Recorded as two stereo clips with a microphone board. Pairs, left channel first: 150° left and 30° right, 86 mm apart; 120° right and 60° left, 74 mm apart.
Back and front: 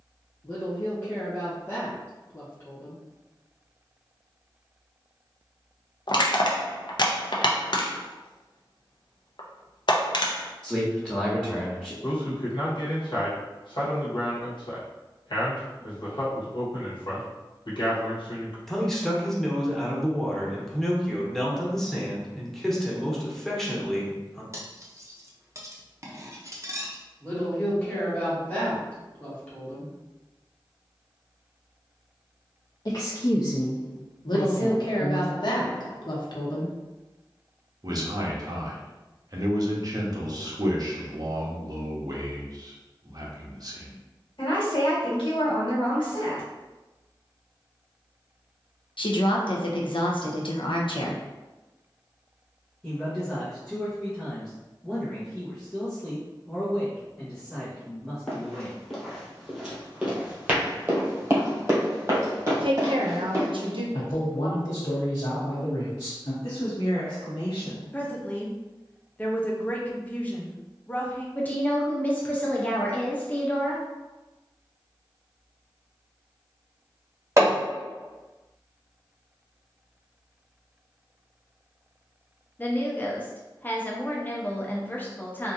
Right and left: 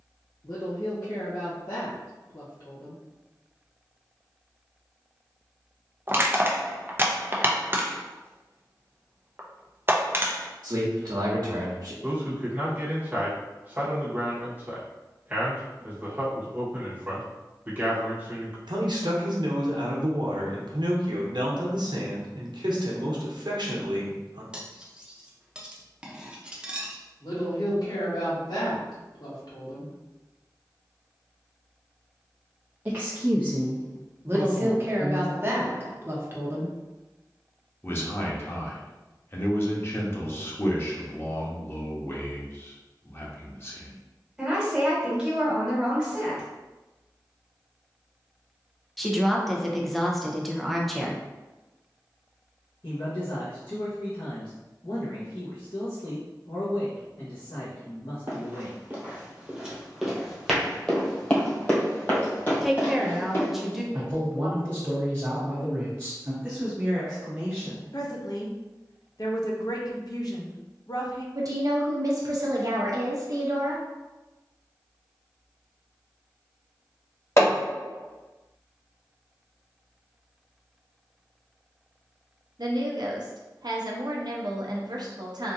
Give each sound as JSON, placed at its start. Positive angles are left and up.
{"t": 0.4, "sound": "a woman speaking", "azimuth_deg": -150, "distance_m": 0.7}
{"t": 6.1, "sound": "crushing", "azimuth_deg": 120, "distance_m": 0.5}
{"t": 10.6, "sound": "a man speaking", "azimuth_deg": 60, "distance_m": 0.9}
{"t": 12.0, "sound": "a man speaking", "azimuth_deg": 125, "distance_m": 1.2}
{"t": 18.7, "sound": "a man speaking", "azimuth_deg": 65, "distance_m": 0.9}
{"t": 24.5, "sound": "cutlery clinking", "azimuth_deg": -10, "distance_m": 0.5}
{"t": 27.2, "sound": "a woman speaking", "azimuth_deg": -135, "distance_m": 2.0}
{"t": 32.9, "sound": "a woman speaking", "azimuth_deg": 125, "distance_m": 0.7}
{"t": 34.2, "sound": "a woman speaking", "azimuth_deg": 120, "distance_m": 0.9}
{"t": 37.8, "sound": "a man speaking", "azimuth_deg": -65, "distance_m": 0.8}
{"t": 44.4, "sound": "a woman speaking", "azimuth_deg": 140, "distance_m": 1.7}
{"t": 49.0, "sound": "a woman speaking", "azimuth_deg": 150, "distance_m": 0.6}
{"t": 52.8, "sound": "a man speaking", "azimuth_deg": -125, "distance_m": 1.1}
{"t": 58.3, "sound": "running footsteps", "azimuth_deg": 70, "distance_m": 1.5}
{"t": 62.6, "sound": "a woman speaking", "azimuth_deg": -25, "distance_m": 0.7}
{"t": 63.9, "sound": "a man speaking", "azimuth_deg": 125, "distance_m": 0.9}
{"t": 66.4, "sound": "a woman speaking", "azimuth_deg": 130, "distance_m": 1.3}
{"t": 67.9, "sound": "a woman speaking", "azimuth_deg": -140, "distance_m": 0.7}
{"t": 71.3, "sound": "a woman speaking", "azimuth_deg": 80, "distance_m": 0.6}
{"t": 77.4, "sound": "hammering", "azimuth_deg": -80, "distance_m": 1.9}
{"t": 82.6, "sound": "a woman speaking", "azimuth_deg": 80, "distance_m": 0.7}